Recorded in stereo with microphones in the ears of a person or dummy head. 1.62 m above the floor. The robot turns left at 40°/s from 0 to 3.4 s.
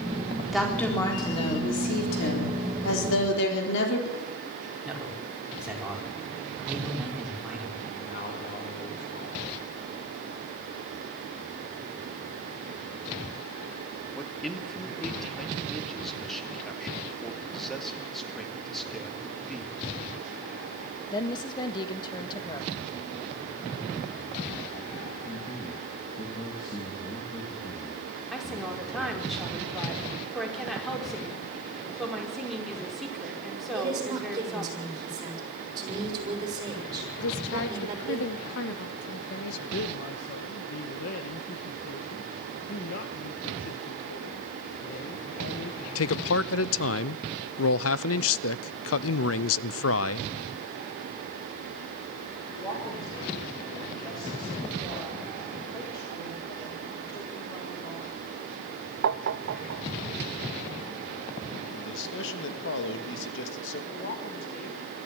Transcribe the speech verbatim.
Doctor Martineau received him as though there had never... No, is that all? I don't have to find him. What infinitely tiny images has she captured before possessing the strength to stab the thieves? Then Missus Van Degen turned to her. I sing all the time, Michelle replied, for I cannot help singing. But my singing is a secret, and so it is, is not very given soft. To me, he said, to meet with a sage. Discharge the living carnival to finish. Take a part at a time, roll half an inch thick, cut in rings, and fry. The discussion that followed, he suggested several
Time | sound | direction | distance
0.5 | a woman speaking | 175° right | 4 m
4.8 | a man speaking | 5° right (ahead or behind) | 5 m
7.9 | a man speaking | 55° left (ahead or behind) | 9.5 m
14.2 | a man speaking | centre (ahead or behind) | 2.5 m
21.1 | a woman speaking | 25° left (ahead or behind) | 1.6 m
25.3 | a man speaking | 25° left (ahead or behind) | 3.5 m
28.3 | a woman speaking | centre (ahead or behind) | 4.5 m
33.7 | a woman speaking | 25° right (ahead or behind) | 6.5 m
37.2 | a woman speaking | 70° left (ahead or behind) | 1.8 m
39.7 | a man speaking | 55° left (ahead or behind) | 1.3 m
46.0 | a man speaking | 80° left | 0.6 m
52.5 | a woman speaking | 25° left (ahead or behind) | 8 m
59.0 | tapping | 65° right (ahead or behind) | 0.7 m
61.7 | a man speaking | 75° left (ahead or behind) | 2.5 m
63.9 | a woman speaking | 55° left (ahead or behind) | 3.5 m